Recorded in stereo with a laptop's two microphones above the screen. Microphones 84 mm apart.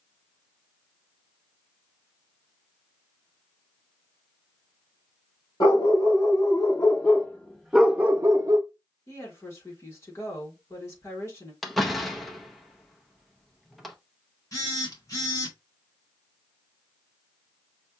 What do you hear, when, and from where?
5.6 s a dog barking: 50° left (ahead or behind), 1.5 m; by 8.6 s 45° right (ahead or behind), 0.8 m
9.1 s a woman speaking: 30° left (ahead or behind), 1.4 m
11.6 s a door slam: centre (ahead or behind), 0.6 m
14.5 s a phone buzzing: 40° left (ahead or behind), 1.1 m